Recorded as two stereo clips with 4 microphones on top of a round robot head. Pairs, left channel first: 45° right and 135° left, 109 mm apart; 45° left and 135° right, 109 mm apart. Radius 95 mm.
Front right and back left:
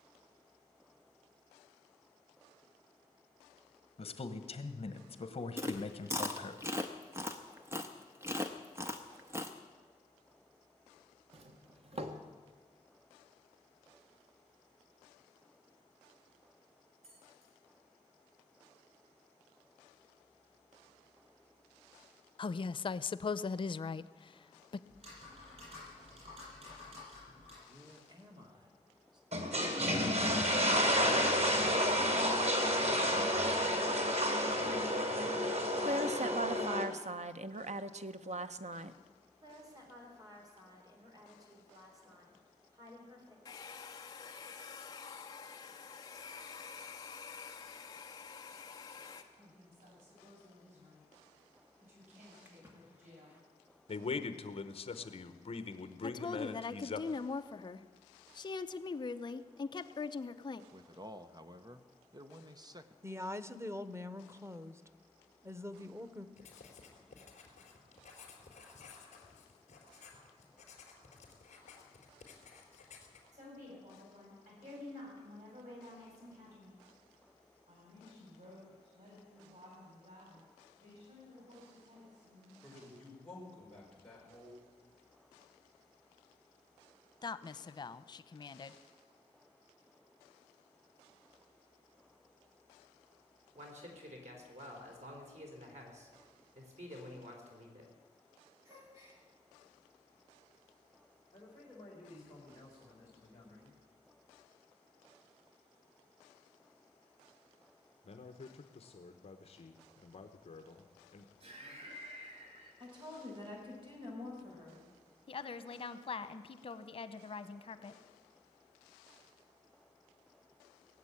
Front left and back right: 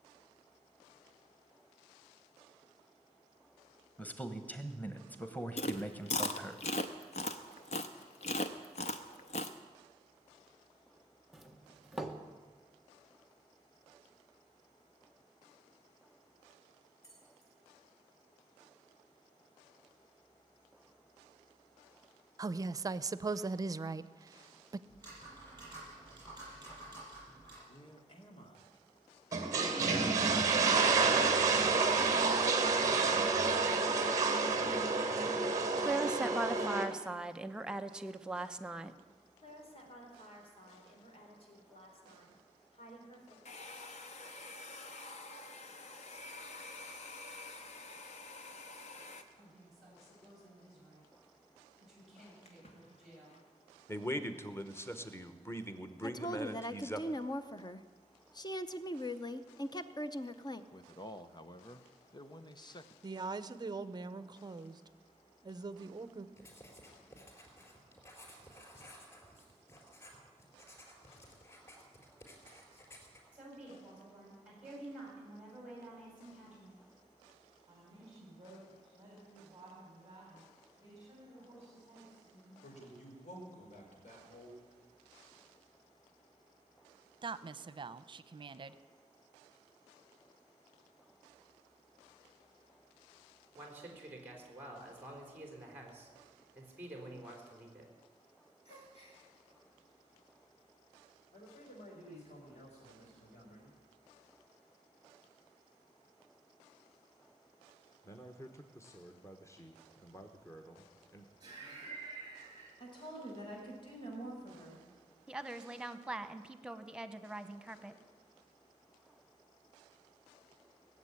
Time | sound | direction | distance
4.0 | a man speaking | 30° right | 1.4 m
5.6 | chewing | 70° left | 0.6 m
11.3 | a doorbell | 135° left | 1.3 m
17.0 | keys jangling | 105° left | 5.5 m
22.4 | a woman speaking | 80° right | 0.6 m
24.9 | typing on a keyboard | 165° left | 10 m
27.7 | a man speaking | 85° left | 2 m
29.3 | a toilet flushing | 165° left | 2.0 m
35.9 | a woman speaking | 140° left | 0.8 m
39.4 | a woman speaking | 80° left | 3.5 m
43.5 | a hair dryer | 15° left | 0.9 m
49.3 | a woman speaking | 135° left | 8.5 m
52.5 | a splash | 65° left | 2.5 m
53.9 | a man speaking | 20° right | 1.1 m
56.0 | a woman speaking | straight ahead | 0.8 m
60.7 | a man speaking | 90° left | 0.9 m
63.0 | a woman speaking | 170° right | 0.9 m
66.4 | writing | 20° right | 4 m
73.3 | a woman speaking | 145° left | 8.5 m
77.7 | a woman speaking | 160° left | 4.5 m
82.6 | a woman speaking | 40° left | 5 m
87.2 | a woman speaking | 95° right | 0.7 m
93.5 | a man speaking | 150° left | 4 m
98.7 | a gasp | 70° left | 6 m
101.3 | a man speaking | 20° left | 4.5 m
108.0 | a man speaking | 20° right | 1.0 m
111.4 | laughter | 165° left | 9 m
112.8 | a woman speaking | 90° left | 5.5 m
115.3 | a woman speaking | 55° right | 1.0 m